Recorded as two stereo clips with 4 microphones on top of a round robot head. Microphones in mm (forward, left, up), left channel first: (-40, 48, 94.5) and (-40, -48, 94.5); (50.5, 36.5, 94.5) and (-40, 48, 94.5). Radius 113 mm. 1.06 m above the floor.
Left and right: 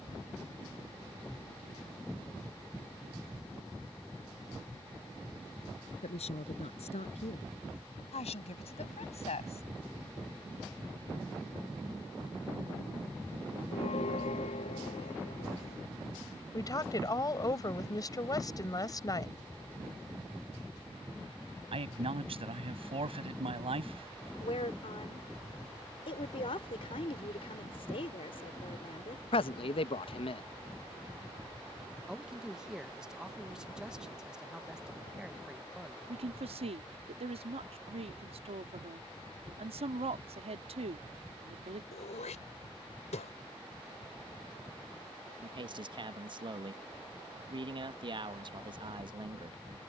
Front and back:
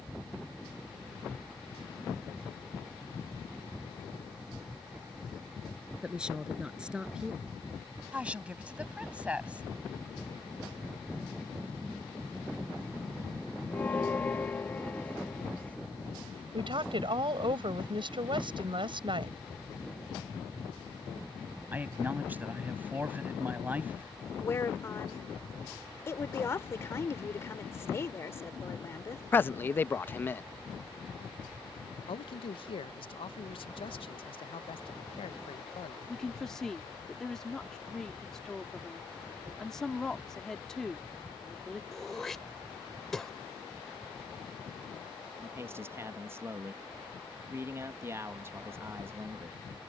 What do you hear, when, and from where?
6.0 s a woman speaking: 90° left
8.1 s a woman speaking: 95° left
13.7 s a bell: 65° left
16.5 s a woman speaking: 140° left
21.7 s a man speaking: 115° right
24.4 s a woman speaking: 55° left
29.3 s a man speaking: 60° left
32.1 s a man speaking: 5° right
36.1 s a woman speaking: 95° right
41.9 s throat clearing: 80° left
45.4 s a man speaking: 125° right